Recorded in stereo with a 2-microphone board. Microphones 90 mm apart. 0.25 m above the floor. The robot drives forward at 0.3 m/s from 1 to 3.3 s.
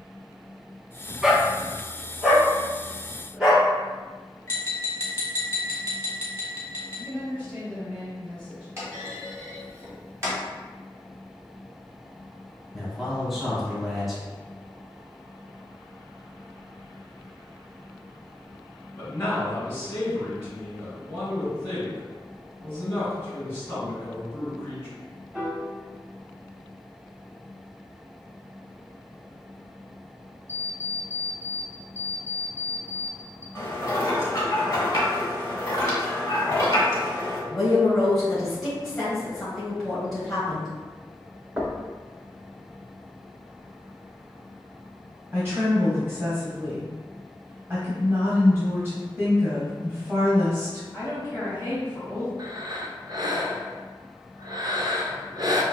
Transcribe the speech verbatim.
You can understand the demanding message. Now follow the song, me lads. But now that was savory to me that one would think was enough to turn the stomach of a brute creature. William arose with a distinct sense that something important had happened. I trembled excessively. I could not endure to think of, and far less. I don't care a hang for old.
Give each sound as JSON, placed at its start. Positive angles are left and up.
{"t": 1.2, "sound": "a dog barking", "side_deg": -5, "distance_m": 0.8}
{"t": 4.5, "sound": "tapping", "side_deg": 30, "distance_m": 1.3}
{"t": 7.0, "sound": "a woman speaking", "side_deg": -15, "distance_m": 2.0}
{"t": 8.8, "sound": "a clunk", "side_deg": -35, "distance_m": 1.5}
{"t": 12.7, "sound": "a man speaking", "side_deg": -5, "distance_m": 1.3}
{"t": 19.0, "sound": "a man speaking", "side_deg": 20, "distance_m": 1.6}
{"t": 25.3, "sound": "a piano", "side_deg": -20, "distance_m": 1.6}
{"t": 30.5, "sound": "an alarm clock", "side_deg": -20, "distance_m": 0.5}
{"t": 33.5, "sound": "dishes clattering", "side_deg": 30, "distance_m": 1.2}
{"t": 37.5, "sound": "a woman speaking", "side_deg": 0, "distance_m": 1.3}
{"t": 41.6, "sound": "knocking", "side_deg": -20, "distance_m": 0.6}
{"t": 45.3, "sound": "a woman speaking", "side_deg": -30, "distance_m": 1.1}
{"t": 50.9, "sound": "a woman speaking", "side_deg": -30, "distance_m": 1.6}
{"t": 52.4, "sound": "breathing", "side_deg": -50, "distance_m": 0.6}